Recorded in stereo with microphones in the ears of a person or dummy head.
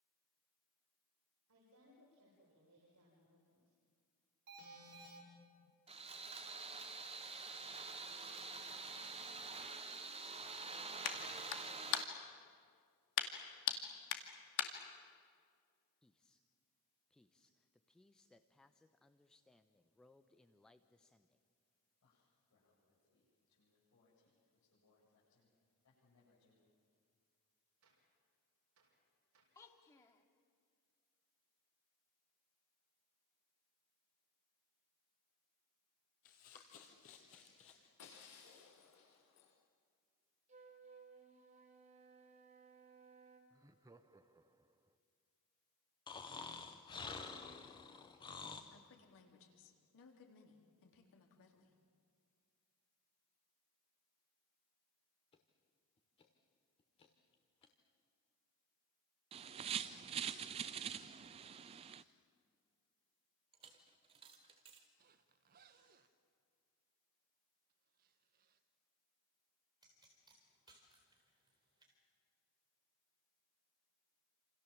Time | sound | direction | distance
1.5 | a woman speaking | 80° right | 6.5 m
4.5 | an alarm | 55° right (ahead or behind) | 8 m
5.9 | sawing | 25° right (ahead or behind) | 1.4 m
11.1 | a clap | 70° left (ahead or behind) | 2 m
16.0 | a man speaking | 5° left (ahead or behind) | 1.0 m
22.0 | a man speaking | 90° left | 9.5 m
27.8 | a gunshot | 80° right | 5 m
29.6 | a child speaking | 15° left (ahead or behind) | 2.5 m
36.2 | running footsteps | 45° left (ahead or behind) | 3.5 m
38.0 | breaking glass | 80° left | 8.5 m
40.5 | a flute | 35° right (ahead or behind) | 3 m
43.5 | laughter | 15° right (ahead or behind) | 0.7 m
46.1 | snoring | 25° left (ahead or behind) | 1.4 m
48.7 | a woman speaking | 70° left (ahead or behind) | 3.5 m
55.3 | ticking | 20° left (ahead or behind) | 1.5 m
59.3 | a bird | 25° right (ahead or behind) | 0.5 m
63.5 | a dropped coin | 25° right (ahead or behind) | 1.7 m
65.0 | a zipper | 45° right (ahead or behind) | 1.4 m
69.8 | a pop | 25° right (ahead or behind) | 4 m